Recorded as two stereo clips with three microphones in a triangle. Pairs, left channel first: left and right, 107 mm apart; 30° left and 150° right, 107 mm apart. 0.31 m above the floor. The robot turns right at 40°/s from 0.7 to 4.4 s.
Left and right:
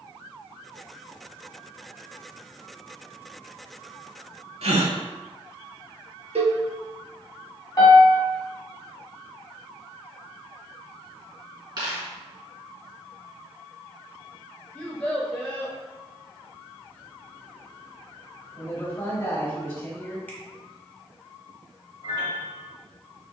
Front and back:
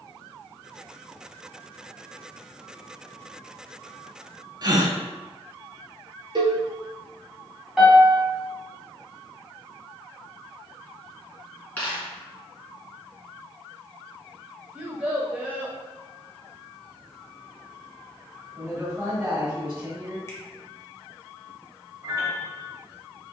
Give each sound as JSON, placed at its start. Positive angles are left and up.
{"t": 4.6, "sound": "a gasp", "azimuth_deg": -100, "distance_m": 0.6}
{"t": 6.3, "sound": "a cowbell", "azimuth_deg": -105, "distance_m": 1.1}
{"t": 7.8, "sound": "a piano", "azimuth_deg": 130, "distance_m": 1.2}
{"t": 11.8, "sound": "a dropped coin", "azimuth_deg": -45, "distance_m": 1.6}
{"t": 14.8, "sound": "a child speaking", "azimuth_deg": 150, "distance_m": 0.6}
{"t": 18.6, "sound": "a man speaking", "azimuth_deg": 145, "distance_m": 1.3}
{"t": 20.3, "sound": "a finger snap", "azimuth_deg": 45, "distance_m": 1.0}
{"t": 22.0, "sound": "a piano", "azimuth_deg": -95, "distance_m": 1.1}